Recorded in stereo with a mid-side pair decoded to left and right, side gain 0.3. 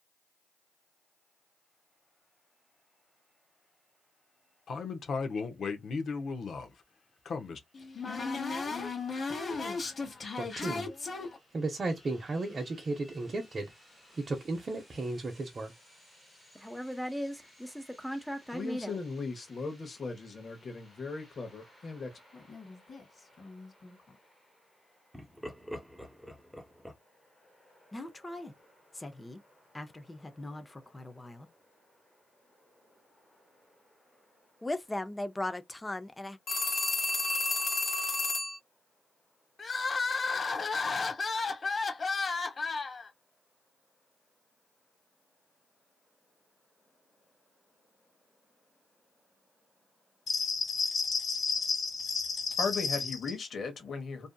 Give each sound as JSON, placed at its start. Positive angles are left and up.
{"t": 4.7, "sound": "a man speaking", "azimuth_deg": 70, "distance_m": 0.7}
{"t": 7.7, "sound": "a cupboard door", "azimuth_deg": 50, "distance_m": 1.1}
{"t": 10.4, "sound": "a man speaking", "azimuth_deg": -50, "distance_m": 0.7}
{"t": 16.6, "sound": "a woman speaking", "azimuth_deg": 0, "distance_m": 1.0}
{"t": 18.5, "sound": "a man speaking", "azimuth_deg": 55, "distance_m": 0.9}
{"t": 22.3, "sound": "a woman speaking", "azimuth_deg": 60, "distance_m": 1.9}
{"t": 25.1, "sound": "laughter", "azimuth_deg": -5, "distance_m": 1.1}
{"t": 27.9, "sound": "a woman speaking", "azimuth_deg": 25, "distance_m": 0.6}
{"t": 34.6, "sound": "a woman speaking", "azimuth_deg": 15, "distance_m": 0.5}
{"t": 36.5, "sound": "a phone ringing", "azimuth_deg": 65, "distance_m": 1.5}
{"t": 39.6, "sound": "crying", "azimuth_deg": 45, "distance_m": 0.5}
{"t": 50.3, "sound": "a bell", "azimuth_deg": 55, "distance_m": 1.8}
{"t": 52.6, "sound": "a man speaking", "azimuth_deg": 65, "distance_m": 1.1}